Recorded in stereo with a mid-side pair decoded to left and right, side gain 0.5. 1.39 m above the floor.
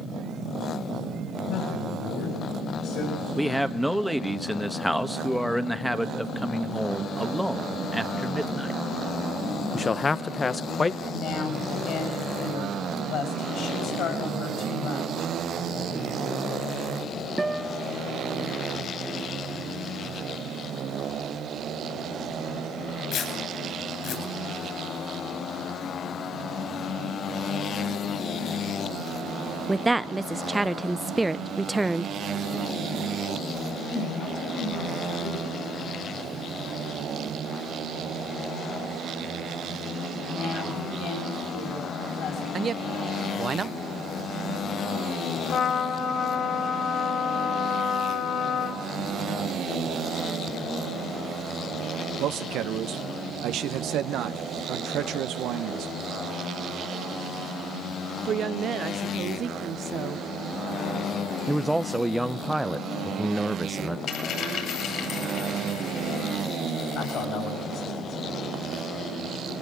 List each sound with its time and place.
1.5 s a man speaking: 65° left, 8 m
3.4 s a man speaking: 5° left, 1.4 m
9.7 s a man speaking: 35° left, 0.8 m
11.1 s a woman speaking: 65° left, 8.5 m
17.4 s a guitar: 10° right, 0.7 m
23.1 s tearing paper: 65° left, 8.5 m
29.7 s a woman speaking: 10° right, 0.5 m
33.9 s a woman speaking: 60° left, 8 m
40.2 s a woman speaking: 65° left, 7 m
42.5 s a man speaking: 35° right, 1.0 m
45.5 s a trumpet: 60° left, 5.5 m
52.2 s a man speaking: 65° right, 1.0 m
58.3 s a woman speaking: 55° right, 0.6 m
61.5 s a man speaking: 5° right, 0.5 m
64.1 s a dropped coin: 65° left, 9.5 m
67.0 s a man speaking: 65° left, 8.5 m